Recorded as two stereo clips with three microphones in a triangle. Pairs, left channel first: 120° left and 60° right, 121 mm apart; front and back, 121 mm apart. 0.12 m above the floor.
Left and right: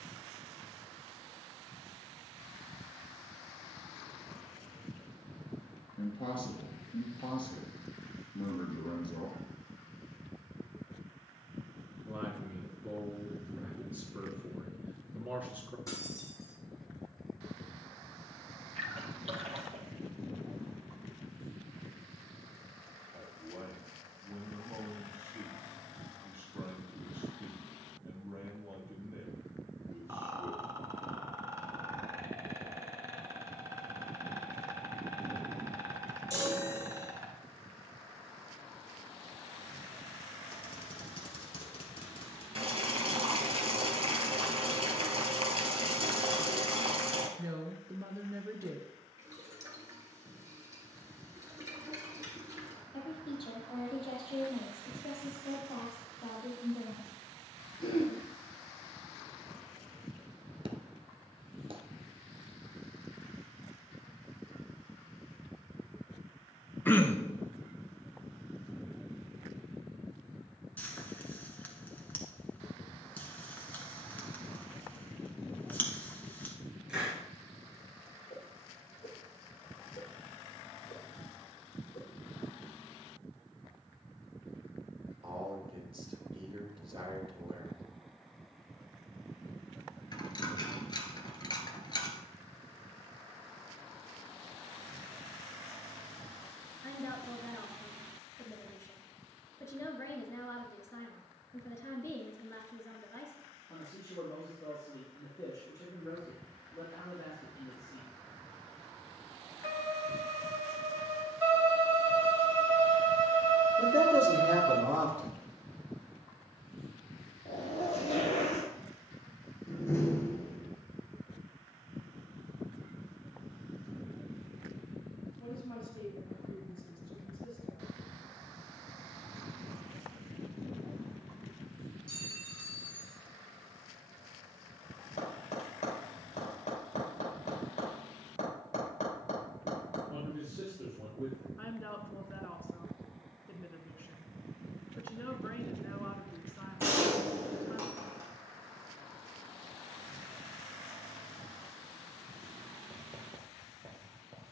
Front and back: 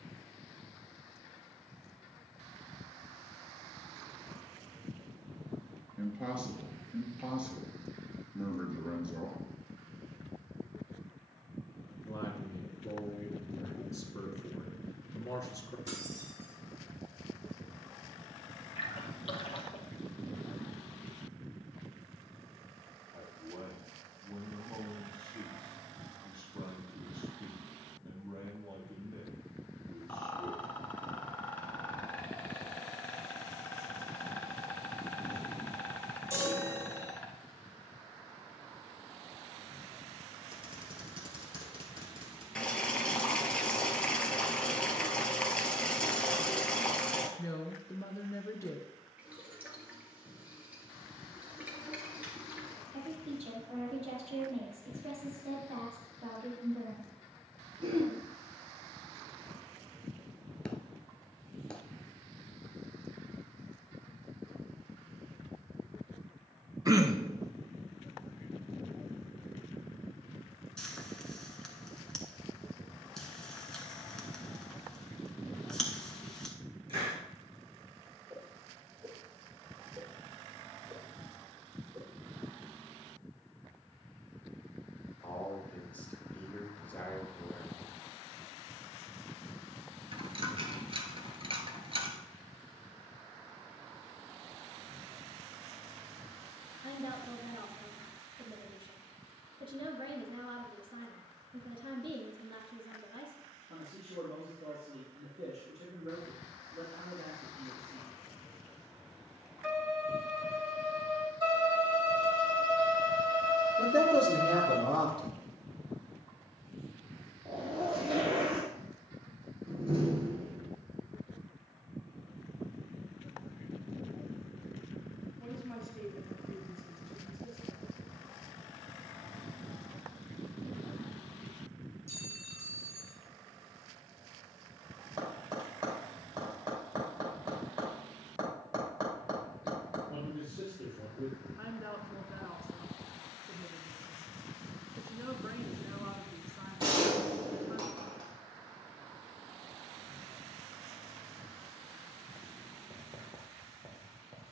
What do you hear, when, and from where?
6.0 s a man speaking: 100° left, 1.8 m
12.1 s a man speaking: straight ahead, 1.4 m
15.9 s keys jangling: 175° right, 4.5 m
18.8 s a splash: 35° right, 1.2 m
23.1 s a man speaking: 130° right, 3.5 m
30.1 s a rattle: 50° right, 1.1 m
36.3 s a chime: 115° right, 3 m
40.5 s typing on a keyboard: 145° left, 1.6 m
42.5 s boiling: 80° right, 1.2 m
47.4 s a woman speaking: 30° right, 1.3 m
49.2 s boiling: 110° right, 2 m
52.9 s a woman speaking: 160° left, 4 m
57.8 s throat clearing: 155° left, 3 m
60.6 s an explosion: 80° right, 0.8 m
66.8 s throat clearing: 175° left, 0.7 m
70.8 s frying: 75° left, 1.4 m
76.9 s a hiss: 145° right, 4.5 m
78.3 s a whoosh: 130° left, 4.5 m
85.2 s a man speaking: 70° right, 2.5 m
90.1 s a dropped coin: 160° left, 1.0 m
96.8 s a woman speaking: 175° left, 2 m
103.7 s a man speaking: 175° left, 3 m
109.6 s a violin: 105° right, 3 m
111.4 s a violin: 135° right, 3 m
113.8 s a man speaking: 135° right, 4 m
117.5 s a zipper: 135° left, 4 m
119.7 s a door slam: 175° right, 1.7 m
125.4 s a woman speaking: 95° left, 2.5 m
132.1 s a clink: 160° right, 3.5 m
135.2 s tapping: 130° left, 4.5 m
140.1 s a man speaking: 130° right, 3.5 m
141.6 s a woman speaking: 165° left, 1.1 m
146.8 s a gunshot: 130° right, 3 m
152.9 s writing: 120° right, 1.6 m